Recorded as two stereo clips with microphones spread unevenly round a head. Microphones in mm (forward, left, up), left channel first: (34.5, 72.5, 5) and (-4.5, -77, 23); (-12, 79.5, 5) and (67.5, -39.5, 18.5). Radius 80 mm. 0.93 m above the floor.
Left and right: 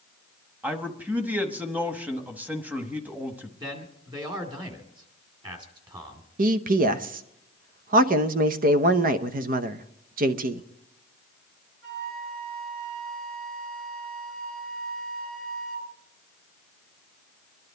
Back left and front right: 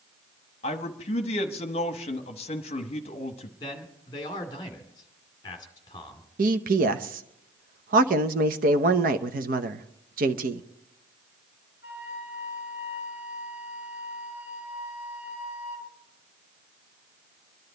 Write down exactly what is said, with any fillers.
I repudiate the notion of central heat altogether. Then they are diamonds? Asked Tom. E P S. Hawkins may stay one night with his mother. J T.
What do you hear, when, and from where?
0.6 s a man speaking: 175° left, 1.2 m
3.6 s a man speaking: 170° right, 2 m
6.4 s a man speaking: 80° right, 0.8 m
11.8 s a flute: 130° right, 9 m